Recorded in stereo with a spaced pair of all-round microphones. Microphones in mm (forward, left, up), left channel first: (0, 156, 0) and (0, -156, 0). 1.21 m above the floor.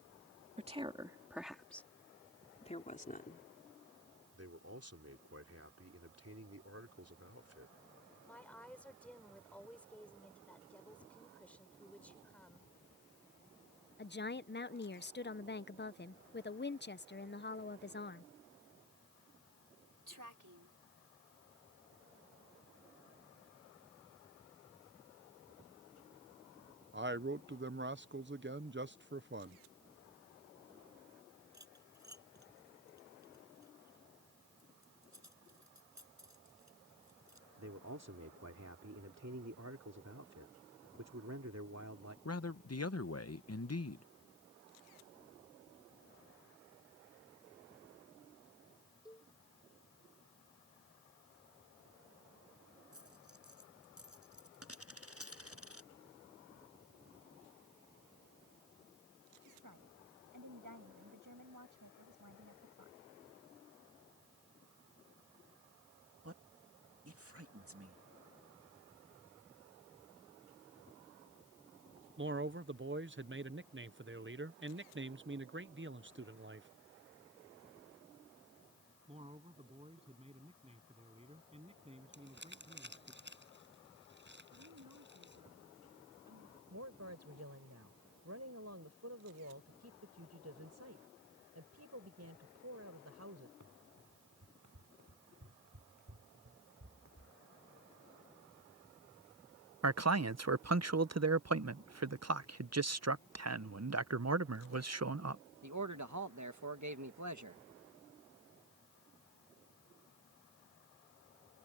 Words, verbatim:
Or terror, perhaps. There was none. They were also made quite happy in obtaining the articles of outfit. My eyes are dim with always gazing into that devil's pincushion through which you come. A giant mountaineer stood on the bank above him, with a Winchester in the hollow of his arm. Tracking. I wrote to them rascals again just for fun. They were also made quite happy in obtaining the articles of outfit, which would render their wild life... Rather, the other way, indeed. Right. And in the dining room, the German watchmaker was winding up the clock. But it frightens me. Moreover, the boys had made a nickname for their leader, and nicknames mean a great deal in student life. Moreover, the boys had made a nickname for their leader, and nicknames mean a great deal in student life. More guards were yelling now, running along the foot of the wall to keep the fugitives in sight, and people began to pour out of the houses. Our clients were punctual to their appointment, for the clock had just struck ten when Doctor Mortimer was shown up. The order to halt, therefore, gave me pleasure.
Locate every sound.
0.6 s a woman speaking: 20° right (ahead or behind); by 3.5 s 30° left (ahead or behind)
4.3 s a man speaking: 50° right (ahead or behind)
8.3 s a woman speaking: 5° left (ahead or behind)
14.0 s a woman speaking: 35° left (ahead or behind)
20.1 s a woman speaking: 85° right
26.9 s a man speaking: 35° right (ahead or behind)
31.5 s cutlery clinking: 65° right (ahead or behind)
37.6 s a man speaking: 60° right (ahead or behind)
42.2 s a man speaking: 55° left (ahead or behind)
49.0 s a cowbell: 10° left (ahead or behind)
52.9 s a dropped coin: 50° right (ahead or behind)
59.5 s a woman speaking: 85° right
66.2 s a man speaking: 50° right (ahead or behind)
72.2 s a man speaking: 40° right (ahead or behind)
79.1 s a man speaking: 20° right (ahead or behind)
82.1 s crumpling: 35° right (ahead or behind)
84.5 s a woman speaking: 90° right
86.7 s a woman speaking: 55° right (ahead or behind)
93.6 s running footsteps: 65° right (ahead or behind)
99.8 s a man speaking: 55° right (ahead or behind)
105.6 s a man speaking: 65° right (ahead or behind)